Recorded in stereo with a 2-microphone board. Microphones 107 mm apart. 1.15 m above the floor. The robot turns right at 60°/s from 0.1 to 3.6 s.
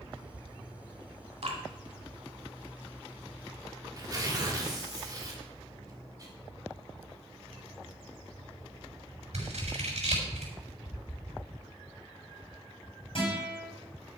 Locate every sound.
1.4 s dripping: 65° right (ahead or behind), 2.5 m; by 1.6 s 55° right (ahead or behind), 2.5 m
3.9 s tearing paper: 35° right (ahead or behind), 3.5 m
9.3 s scissors: 80° right, 6.5 m
13.2 s a guitar: 50° left (ahead or behind), 9 m